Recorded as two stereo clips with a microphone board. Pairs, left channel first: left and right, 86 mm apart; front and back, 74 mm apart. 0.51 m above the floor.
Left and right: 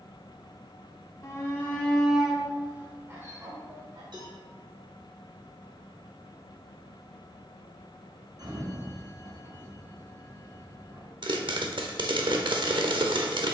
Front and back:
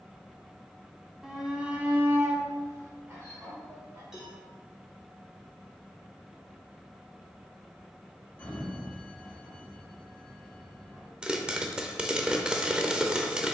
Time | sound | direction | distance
1.2 | a shout | 100° left | 1.5 m
4.1 | a cowbell | 100° right | 3 m
8.4 | a sliding door | 75° right | 2.5 m
11.2 | a pop | 105° right | 0.7 m